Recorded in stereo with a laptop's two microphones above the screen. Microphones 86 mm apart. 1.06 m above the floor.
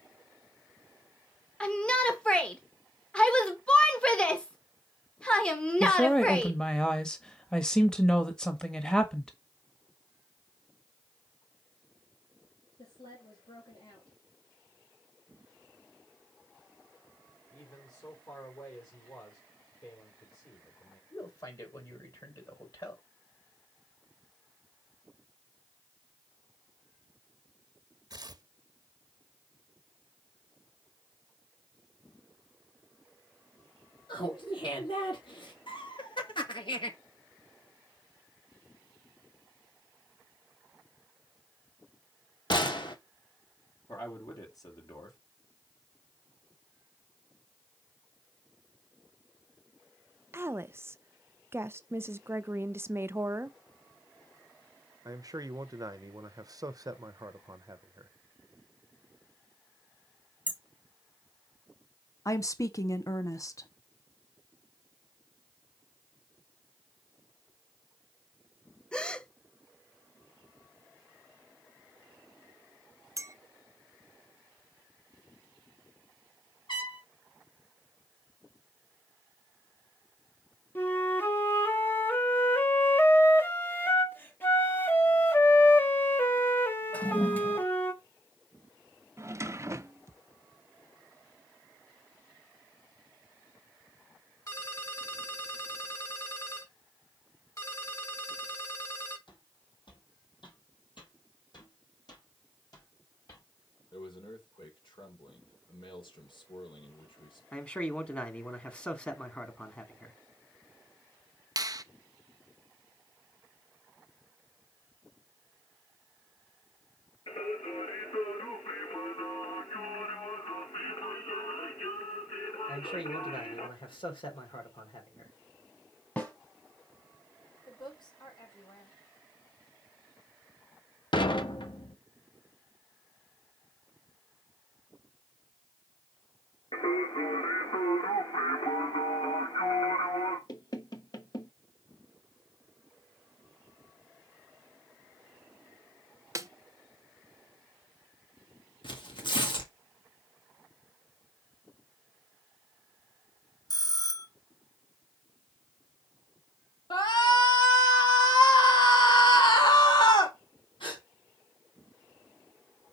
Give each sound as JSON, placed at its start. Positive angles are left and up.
{"t": 1.6, "sound": "a shout", "side_deg": 10, "distance_m": 1.5}
{"t": 5.8, "sound": "a woman speaking", "side_deg": 10, "distance_m": 1.6}
{"t": 12.8, "sound": "a woman speaking", "side_deg": 65, "distance_m": 2.5}
{"t": 17.5, "sound": "a man speaking", "side_deg": 45, "distance_m": 3.5}
{"t": 21.1, "sound": "a man speaking", "side_deg": 45, "distance_m": 4.0}
{"t": 28.1, "sound": "tearing paper", "side_deg": -50, "distance_m": 1.1}
{"t": 34.1, "sound": "laughter", "side_deg": 75, "distance_m": 3.0}
{"t": 35.7, "sound": "laughter", "side_deg": 70, "distance_m": 1.5}
{"t": 42.5, "sound": "a gunshot", "side_deg": 65, "distance_m": 1.2}
{"t": 43.9, "sound": "a man speaking", "side_deg": 45, "distance_m": 2.5}
{"t": 50.3, "sound": "a woman speaking", "side_deg": -30, "distance_m": 0.6}
{"t": 55.0, "sound": "a man speaking", "side_deg": -45, "distance_m": 0.6}
{"t": 60.5, "sound": "hammering", "side_deg": 20, "distance_m": 0.9}
{"t": 62.2, "sound": "a woman speaking", "side_deg": 40, "distance_m": 0.9}
{"t": 68.9, "sound": "a gasp", "side_deg": 10, "distance_m": 0.5}
{"t": 73.2, "sound": "a clink", "side_deg": -40, "distance_m": 0.8}
{"t": 76.7, "sound": "a trumpet", "side_deg": 75, "distance_m": 4.0}
{"t": 80.8, "sound": "a flute", "side_deg": 25, "distance_m": 1.4}
{"t": 86.9, "sound": "a toilet flushing", "side_deg": 20, "distance_m": 0.6}
{"t": 89.2, "sound": "a drawer", "side_deg": -35, "distance_m": 0.5}
{"t": 94.5, "sound": "a ringtone", "side_deg": 40, "distance_m": 4.0}
{"t": 99.3, "sound": "footsteps", "side_deg": 70, "distance_m": 3.0}
{"t": 103.9, "sound": "a man speaking", "side_deg": 70, "distance_m": 3.5}
{"t": 107.5, "sound": "a man speaking", "side_deg": 15, "distance_m": 2.0}
{"t": 111.6, "sound": "a finger snap", "side_deg": -45, "distance_m": 0.6}
{"t": 117.3, "sound": "singing", "side_deg": 75, "distance_m": 5.0}
{"t": 122.7, "sound": "a man speaking", "side_deg": 80, "distance_m": 3.0}
{"t": 126.2, "sound": "a snare drum", "side_deg": 15, "distance_m": 1.4}
{"t": 127.7, "sound": "a woman speaking", "side_deg": 65, "distance_m": 5.0}
{"t": 131.1, "sound": "dishes clattering", "side_deg": 70, "distance_m": 0.7}
{"t": 136.7, "sound": "singing", "side_deg": 90, "distance_m": 1.8}
{"t": 140.5, "sound": "knocking", "side_deg": 50, "distance_m": 1.1}
{"t": 146.3, "sound": "a snare drum", "side_deg": -35, "distance_m": 0.7}
{"t": 148.8, "sound": "tearing paper", "side_deg": 70, "distance_m": 1.8}
{"t": 153.7, "sound": "a bell", "side_deg": 45, "distance_m": 0.6}
{"t": 156.9, "sound": "a shout", "side_deg": 60, "distance_m": 2.0}
{"t": 160.8, "sound": "a gasp", "side_deg": 80, "distance_m": 3.0}